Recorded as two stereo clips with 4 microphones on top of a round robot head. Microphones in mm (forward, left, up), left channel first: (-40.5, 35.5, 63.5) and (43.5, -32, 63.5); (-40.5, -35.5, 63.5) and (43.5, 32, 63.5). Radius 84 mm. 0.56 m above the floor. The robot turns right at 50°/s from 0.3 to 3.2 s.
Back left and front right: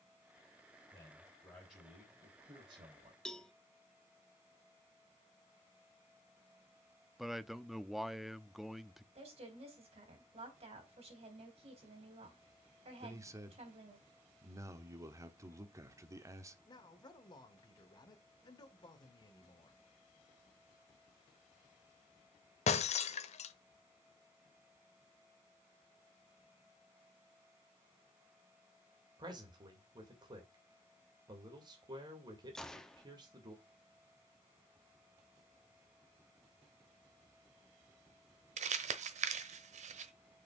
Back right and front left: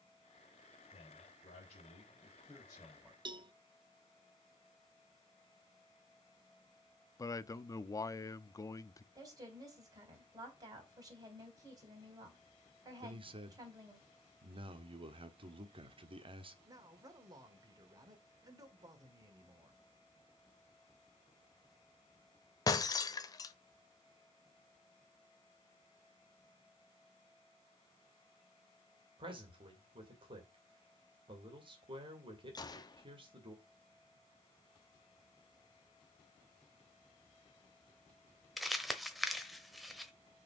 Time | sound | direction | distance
0.9 | a man speaking | 165° right | 3.5 m
3.2 | a cowbell | 60° left | 0.8 m
7.2 | a man speaking | 125° right | 0.6 m
9.2 | a woman speaking | 15° right | 4 m
13.0 | a man speaking | 15° left | 1.3 m
16.7 | a man speaking | 95° left | 1.8 m
22.7 | breaking glass | 160° left | 0.8 m
29.2 | a man speaking | 5° left | 2.5 m
32.5 | a gunshot | 140° right | 1.0 m
38.6 | crumpling | 50° right | 0.9 m